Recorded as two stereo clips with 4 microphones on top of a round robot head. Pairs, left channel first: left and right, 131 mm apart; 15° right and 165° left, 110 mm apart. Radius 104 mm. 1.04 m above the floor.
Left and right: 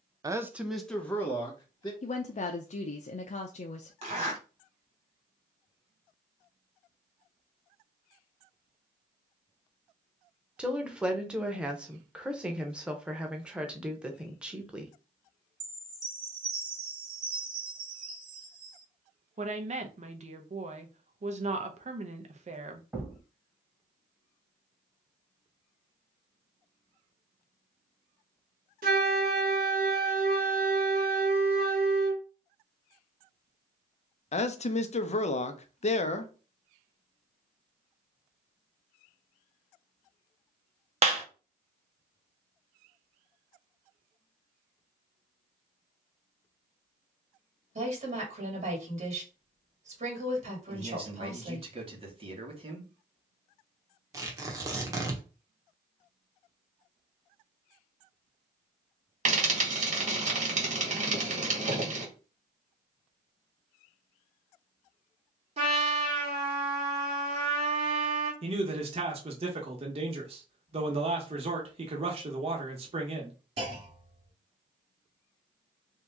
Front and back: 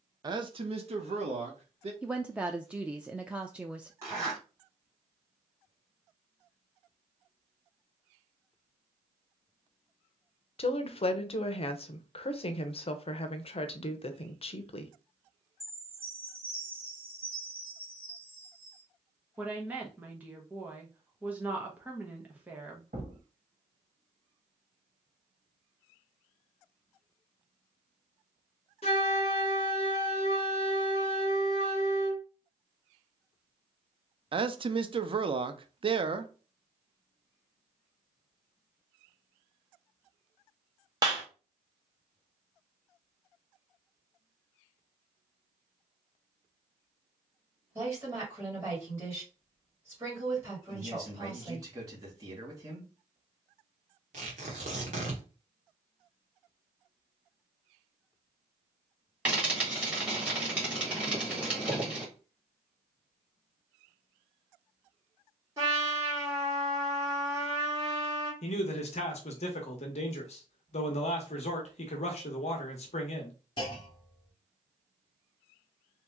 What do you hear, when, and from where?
0.2 s a man speaking: 150° right, 0.6 m; by 1.9 s 155° left, 1.3 m
2.0 s a woman speaking: 85° left, 0.5 m
4.0 s a zipper: 125° right, 2 m
10.6 s a woman speaking: 10° right, 0.7 m
15.6 s a chime: 115° right, 1.5 m
19.4 s a woman speaking: 120° right, 0.9 m
22.9 s a thud: 165° right, 1.3 m
28.8 s a flute: 65° right, 0.9 m
34.3 s a man speaking: 125° left, 0.6 m
41.0 s a clap: 130° right, 1.0 m
47.8 s a woman speaking: 120° right, 2 m
50.7 s a man speaking: 135° right, 1.6 m
54.1 s tearing paper: 155° right, 1.0 m
59.2 s frying: 110° right, 1.8 m
65.6 s a trumpet: 125° right, 1.8 m
68.4 s a man speaking: 40° right, 0.9 m
73.6 s a clunk: 55° right, 1.1 m